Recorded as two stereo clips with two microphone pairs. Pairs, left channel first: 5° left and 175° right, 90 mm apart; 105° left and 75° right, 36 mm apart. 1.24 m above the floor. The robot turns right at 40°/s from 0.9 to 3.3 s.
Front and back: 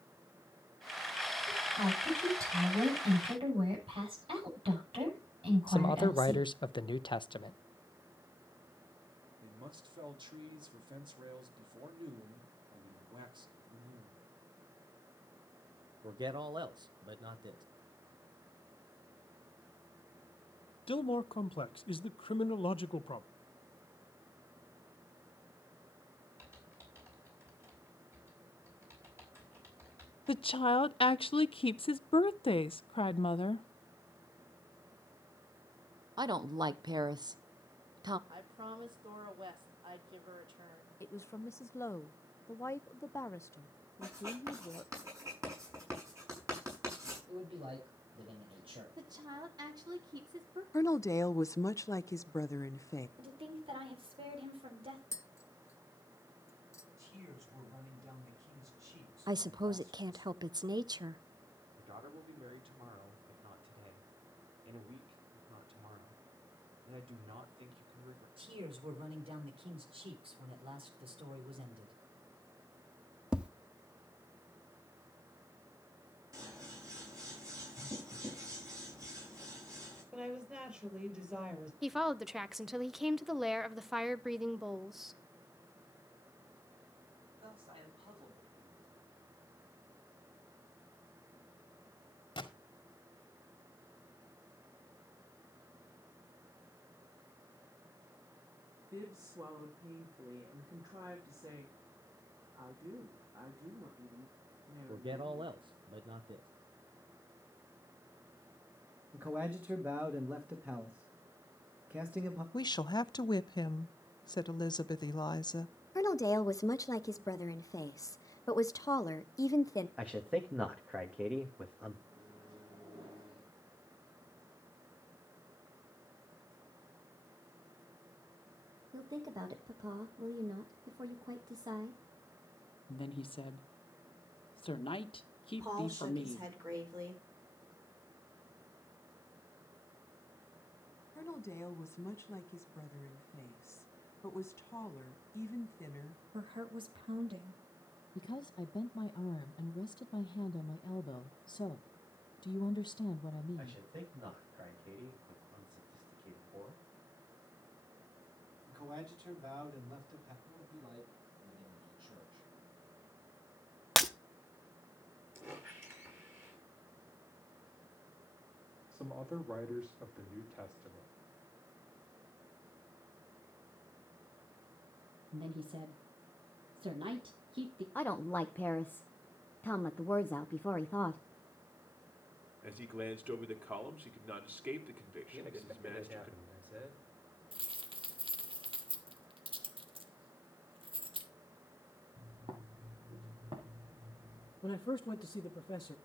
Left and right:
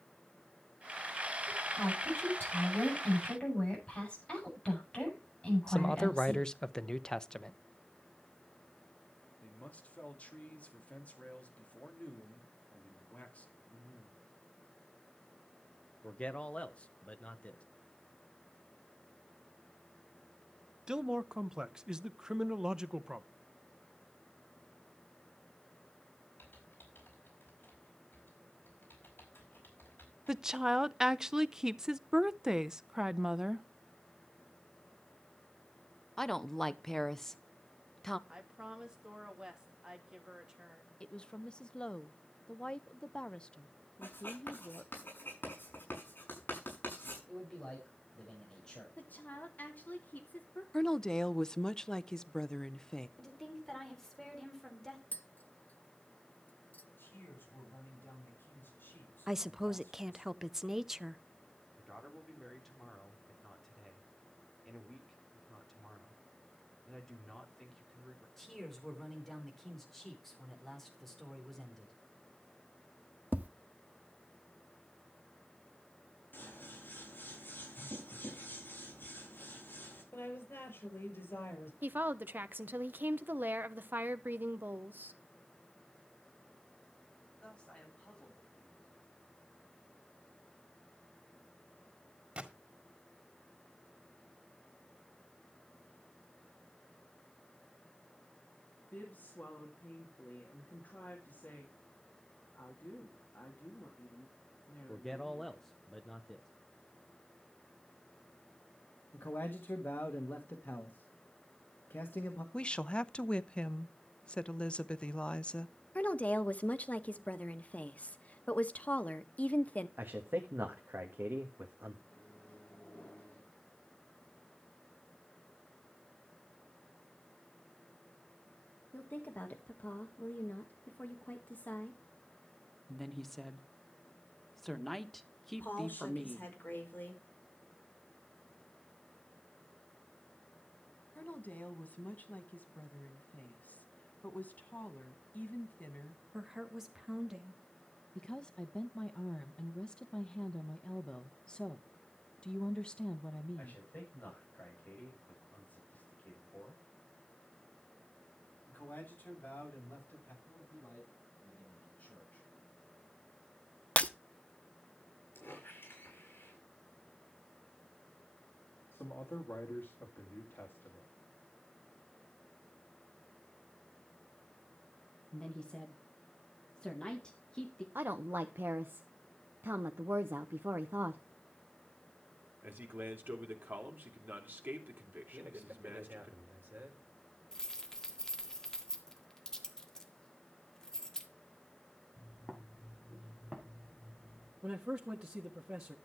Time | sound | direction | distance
1.5 | a woman speaking | 95° left | 8.5 m
5.7 | a man speaking | 35° left | 0.6 m
9.4 | a man speaking | 155° left | 2.5 m
16.0 | a man speaking | 155° left | 1.0 m
20.9 | a man speaking | 5° right | 0.7 m
26.4 | typing on a keyboard | 125° left | 4.5 m
30.3 | a woman speaking | straight ahead | 0.5 m
36.2 | a woman speaking | straight behind | 0.6 m
38.3 | a woman speaking | 145° right | 2.5 m
41.0 | a woman speaking | 50° left | 0.6 m
44.0 | writing | 130° left | 6.5 m
47.3 | a man speaking | straight behind | 6 m
49.0 | a woman speaking | 145° left | 3.5 m
50.7 | a woman speaking | 40° left | 0.6 m
53.2 | a woman speaking | 175° right | 3.5 m
55.1 | tapping | 65° left | 0.8 m
57.0 | a man speaking | 130° left | 8 m
59.3 | a woman speaking | 150° right | 0.5 m
61.8 | a man speaking | 170° right | 3 m
68.4 | a man speaking | 170° right | 4 m
73.3 | tapping | 95° right | 0.7 m
76.3 | scissors | 135° left | 6.5 m
80.1 | a woman speaking | 105° left | 5.5 m
81.8 | a woman speaking | 85° right | 0.8 m
87.4 | a man speaking | 170° left | 8 m
92.4 | a gunshot | 20° right | 1.8 m
98.9 | a woman speaking | 140° left | 2.5 m
104.9 | a man speaking | 175° right | 0.8 m
109.1 | a man speaking | 115° left | 1.5 m
112.5 | a woman speaking | 45° left | 0.7 m
116.0 | a woman speaking | 55° left | 1.0 m
120.0 | a man speaking | 95° right | 1.4 m
122.1 | a microwave | 165° left | 8.5 m
128.9 | a woman speaking | 140° left | 1.5 m
132.9 | a woman speaking | 20° left | 1.0 m
135.6 | a woman speaking | 135° left | 5 m
141.2 | a woman speaking | 65° left | 1.7 m
146.3 | a woman speaking | 150° right | 2.5 m
148.2 | a woman speaking | 40° left | 0.7 m
153.6 | a man speaking | 155° left | 6.5 m
158.7 | a man speaking | 145° left | 9.5 m
160.4 | a man speaking | 160° left | 10 m
164.0 | breaking glass | 95° left | 0.8 m
165.3 | a squeak | 120° left | 6 m
168.9 | a man speaking | 105° left | 2.0 m
175.3 | a woman speaking | 170° left | 1.9 m
177.9 | a woman speaking | 65° right | 0.8 m
182.6 | a man speaking | 105° right | 2.5 m
185.3 | a man speaking | 105° right | 3 m
187.5 | keys jangling | straight behind | 1.6 m
192.2 | footsteps | 175° right | 3 m
194.6 | a man speaking | 25° right | 1.3 m